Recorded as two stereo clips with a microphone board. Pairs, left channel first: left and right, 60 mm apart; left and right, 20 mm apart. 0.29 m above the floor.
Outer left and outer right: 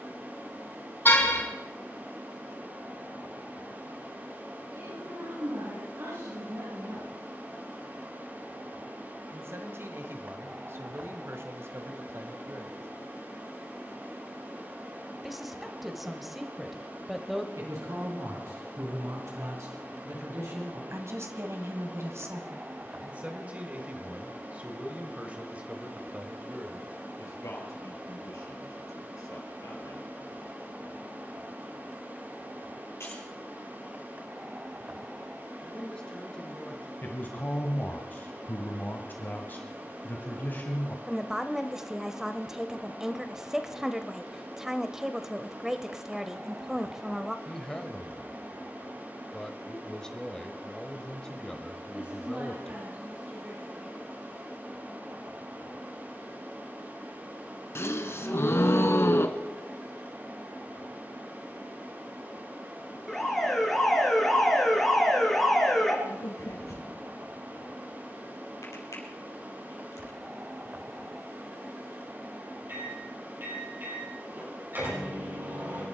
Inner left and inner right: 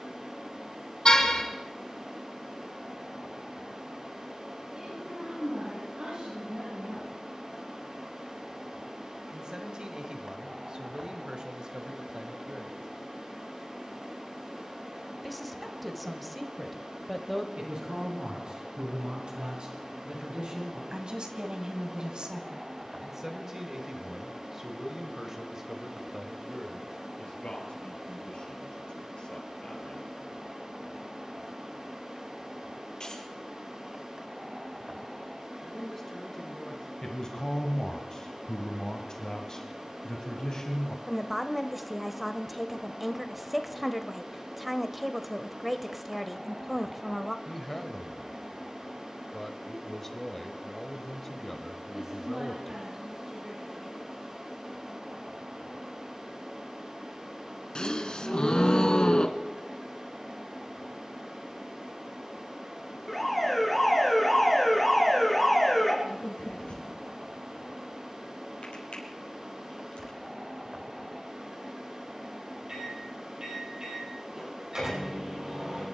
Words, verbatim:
In seventeen eighty-one, Sir William Herschel discovered the planet Earth. They suspected some secret, but though it was Karl Marx who remarked that the tradition of I'm just getting him a bit of supper. In seventeen eighty-one, Sir William Herschel discovered the planet Uranus. It's got to be conditioned to accept that answer. The wind is turned to the north. It was Karl Marx who remarked that the tradition of From the bottom of the sea I saw them take up an anchor a six hundred weight, tying a cable to it with great dexterity, and pulling it from a rock. We had no wind, but it was Lloyd and all of them together who This is what developed it. uh,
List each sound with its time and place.
1.1 s a car horn: 40° left (ahead or behind), 5 m
4.8 s a woman speaking: 75° right (ahead or behind), 10 m
9.3 s a man speaking: 45° right (ahead or behind), 1.4 m
15.2 s a woman speaking: centre (ahead or behind), 1.4 m
17.6 s a man speaking: 55° right (ahead or behind), 3 m
20.9 s a woman speaking: 50° right (ahead or behind), 2 m
23.0 s a man speaking: 25° right (ahead or behind), 1.6 m
27.2 s a man speaking: 70° left (ahead or behind), 4.5 m
33.0 s keys jangling: 45° left (ahead or behind), 5.5 m
35.6 s a man speaking: 15° left (ahead or behind), 2.5 m
37.0 s a man speaking: 35° left (ahead or behind), 1.6 m
41.1 s a woman speaking: 10° right (ahead or behind), 0.9 m
47.5 s a man speaking: 10° left (ahead or behind), 1.1 m
51.9 s a woman speaking: 35° right (ahead or behind), 6 m
57.8 s a gasp: 45° left (ahead or behind), 1.2 m
63.1 s an alarm: 5° left (ahead or behind), 4 m
66.0 s a crack: 75° left (ahead or behind), 5 m
72.7 s a microwave: 40° right (ahead or behind), 6.5 m